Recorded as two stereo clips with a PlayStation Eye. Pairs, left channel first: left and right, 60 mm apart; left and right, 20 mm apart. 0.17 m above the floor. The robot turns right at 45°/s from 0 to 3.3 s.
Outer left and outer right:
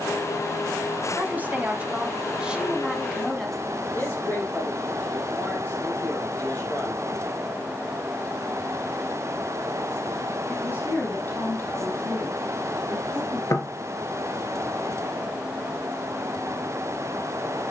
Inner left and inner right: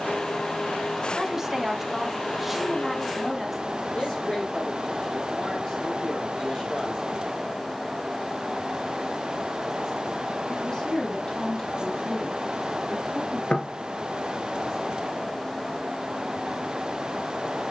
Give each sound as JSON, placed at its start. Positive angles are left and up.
{"t": 1.1, "sound": "a woman speaking", "side_deg": -30, "distance_m": 1.4}
{"t": 4.0, "sound": "a man speaking", "side_deg": 40, "distance_m": 5.0}
{"t": 10.5, "sound": "a woman speaking", "side_deg": 35, "distance_m": 1.7}
{"t": 13.5, "sound": "knocking", "side_deg": 60, "distance_m": 1.7}